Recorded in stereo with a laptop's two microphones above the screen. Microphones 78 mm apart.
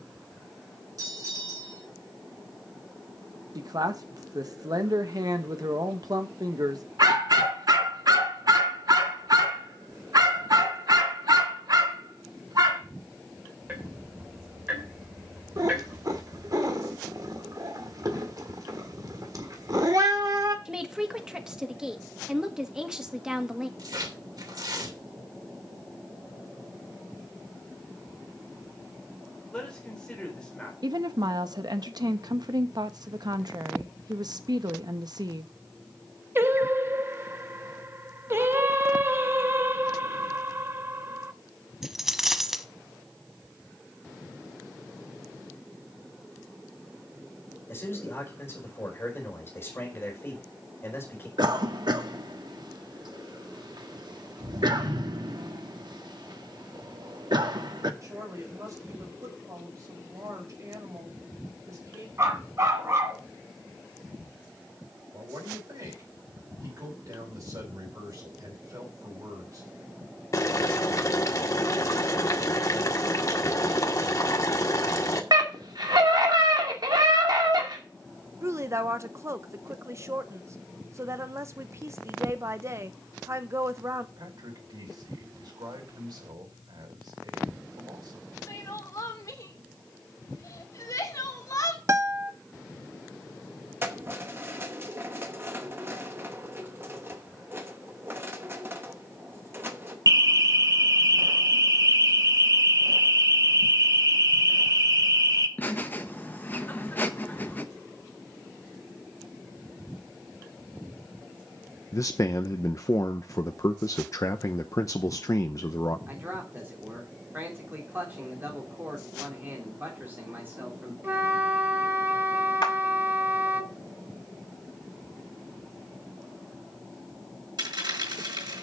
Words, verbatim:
She clasps the slender hand with her own plump fingers. She made frequent trips to the gate and looked as anxiously down the lane. Let us consider this matter. Even if Miles had entertained comforting thoughts to the contrary, he was speedily undeceived. As soon as the occupants of the fort heard the noise, they sprang to their feet, and thus became... Surely it must be the footfall of some large animal. This gate... Well, what do you think? He gulped down the sudden reversal and felt for words. Truly thou art a cloak that quickly shortens, so that unless we piece thee day by day, time goeth round. Patrick Deasy described himself as a philosopher. They don't love me. They don't love me. This band had been formed for the purpose of trapping the principal streams of the rock. I dropped, as it were, frantically clutching the double cord with one hand and buttressing myself from...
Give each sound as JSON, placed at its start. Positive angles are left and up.
{"t": 1.0, "sound": "a bell", "side_deg": -55, "distance_m": 2.5}
{"t": 3.5, "sound": "a man speaking", "side_deg": -55, "distance_m": 1.1}
{"t": 7.0, "sound": "a dog barking", "side_deg": -60, "distance_m": 3.5}
{"t": 13.7, "sound": "ticking", "side_deg": -25, "distance_m": 2.5}
{"t": 15.6, "sound": "a cat meowing", "side_deg": -55, "distance_m": 1.6}
{"t": 20.6, "sound": "a woman speaking", "side_deg": -10, "distance_m": 1.6}
{"t": 23.8, "sound": "tearing paper", "side_deg": -60, "distance_m": 3.0}
{"t": 29.5, "sound": "a man speaking", "side_deg": 10, "distance_m": 4.0}
{"t": 30.8, "sound": "a woman speaking", "side_deg": -60, "distance_m": 1.0}
{"t": 36.4, "sound": "singing", "side_deg": -30, "distance_m": 0.6}
{"t": 41.8, "sound": "a dropped coin", "side_deg": -5, "distance_m": 1.0}
{"t": 47.7, "sound": "a man speaking", "side_deg": 30, "distance_m": 4.5}
{"t": 51.4, "sound": "a cough", "side_deg": -70, "distance_m": 1.6}
{"t": 58.0, "sound": "a woman speaking", "side_deg": -45, "distance_m": 5.0}
{"t": 62.2, "sound": "a dog barking", "side_deg": -40, "distance_m": 2.5}
{"t": 65.1, "sound": "a man speaking", "side_deg": -45, "distance_m": 5.0}
{"t": 70.3, "sound": "boiling", "side_deg": 45, "distance_m": 1.6}
{"t": 75.3, "sound": "a scream", "side_deg": -65, "distance_m": 2.0}
{"t": 78.4, "sound": "a woman speaking", "side_deg": -40, "distance_m": 0.9}
{"t": 84.2, "sound": "a man speaking", "side_deg": -75, "distance_m": 4.0}
{"t": 88.5, "sound": "crying", "side_deg": 45, "distance_m": 2.5}
{"t": 91.9, "sound": "a guitar", "side_deg": -40, "distance_m": 1.4}
{"t": 93.8, "sound": "keys jangling", "side_deg": -30, "distance_m": 0.9}
{"t": 100.1, "sound": "an alarm", "side_deg": -50, "distance_m": 0.9}
{"t": 105.6, "sound": "laughter", "side_deg": 25, "distance_m": 1.0}
{"t": 111.9, "sound": "a man speaking", "side_deg": 45, "distance_m": 0.7}
{"t": 116.1, "sound": "a man speaking", "side_deg": -30, "distance_m": 3.0}
{"t": 121.0, "sound": "a flute", "side_deg": -30, "distance_m": 2.0}
{"t": 122.6, "sound": "a clap", "side_deg": 80, "distance_m": 2.0}
{"t": 127.6, "sound": "a dropped coin", "side_deg": -75, "distance_m": 4.0}